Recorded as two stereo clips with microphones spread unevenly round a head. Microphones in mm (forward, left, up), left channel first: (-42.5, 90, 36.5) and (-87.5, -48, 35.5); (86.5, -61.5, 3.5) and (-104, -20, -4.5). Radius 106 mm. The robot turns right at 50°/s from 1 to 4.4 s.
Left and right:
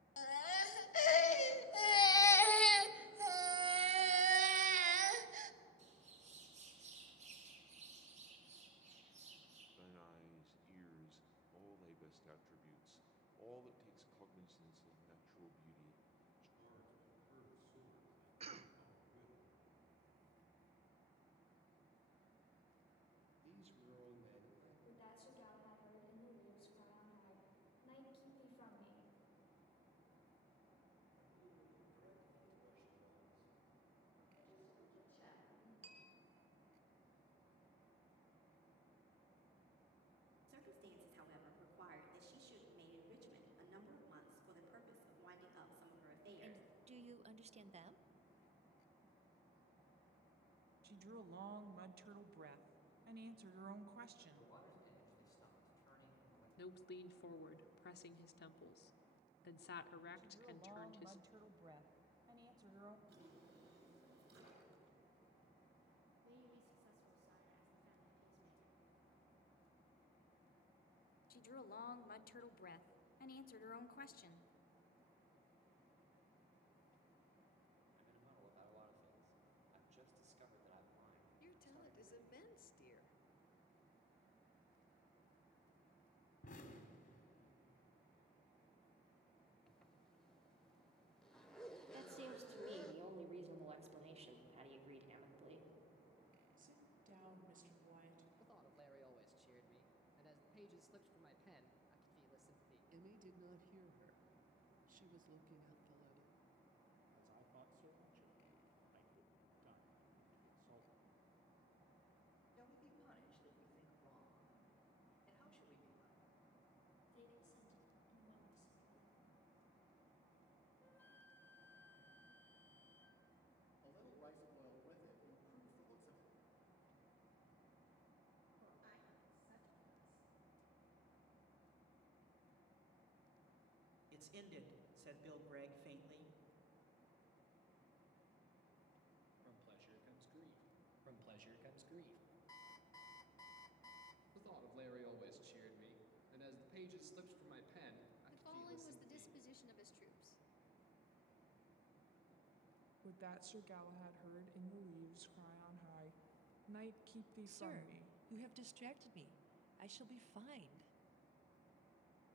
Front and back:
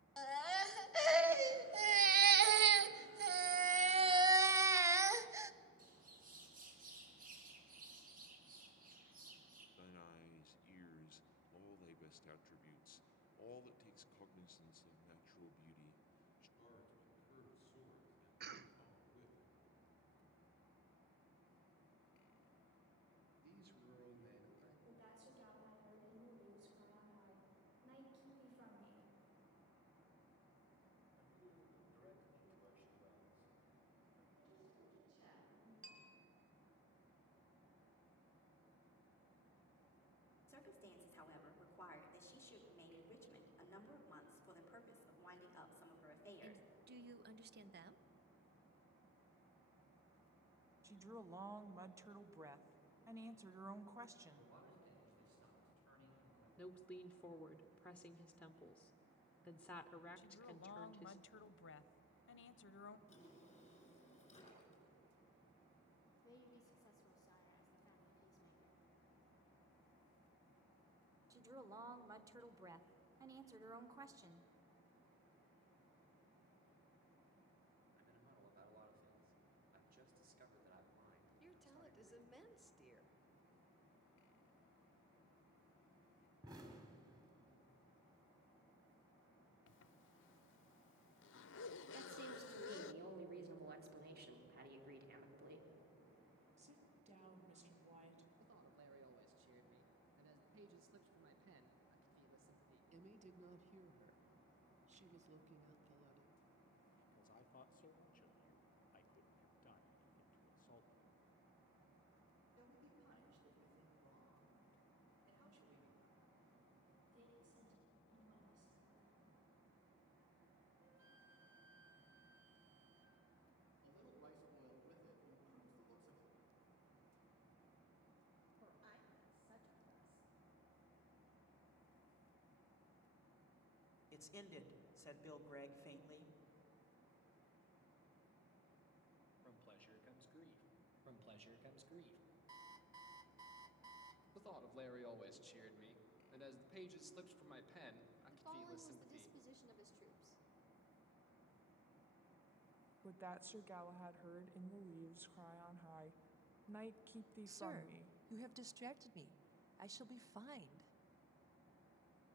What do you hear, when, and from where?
0.2 s a baby crying: 70° left, 0.8 m; by 5.5 s 120° right, 0.8 m
5.8 s a bird: 145° right, 4.5 m
9.8 s a man speaking: 20° right, 0.7 m
16.6 s a man speaking: 70° right, 5 m
18.4 s a cough: 155° right, 1.2 m
23.4 s a man speaking: 155° right, 3 m
24.9 s a woman speaking: 125° left, 8.5 m
31.2 s a man speaking: 110° right, 7.5 m
34.4 s a woman speaking: 150° left, 8 m
35.8 s a bell: 145° right, 3 m
40.5 s a woman speaking: 90° right, 4.5 m
46.4 s a woman speaking: 155° right, 1.0 m
50.8 s a woman speaking: 115° right, 1.4 m
54.3 s a man speaking: 135° left, 8 m
56.6 s a woman speaking: 70° left, 0.6 m
60.2 s a woman speaking: 35° right, 1.0 m
63.1 s a drawer: 70° right, 8 m
66.2 s a woman speaking: 85° right, 2.5 m
71.3 s a woman speaking: 90° left, 1.1 m
78.0 s a man speaking: 150° right, 3.5 m
81.4 s a woman speaking: 75° left, 0.9 m
86.4 s an explosion: 95° left, 2 m
89.7 s a zipper: 15° right, 0.7 m
91.9 s a woman speaking: 155° right, 3.5 m
96.6 s a woman speaking: 135° right, 4 m
98.4 s a man speaking: 165° left, 1.0 m
102.9 s a woman speaking: 135° right, 1.6 m
107.0 s a man speaking: 60° right, 1.0 m
112.6 s a man speaking: 155° left, 5.5 m
117.1 s a woman speaking: 110° left, 10 m
120.8 s a flute: 145° left, 2.5 m
123.8 s a man speaking: 145° left, 5 m
128.6 s a woman speaking: 130° right, 2 m
134.1 s a man speaking: 90° right, 2 m
139.4 s a man speaking: 95° right, 2.5 m
141.1 s a man speaking: 135° right, 2 m
142.5 s an alarm clock: 110° left, 0.8 m
144.3 s a man speaking: 100° right, 2.5 m
148.3 s a woman speaking: 90° left, 0.9 m
153.0 s a woman speaking: 110° right, 0.8 m
157.5 s a woman speaking: 120° right, 0.5 m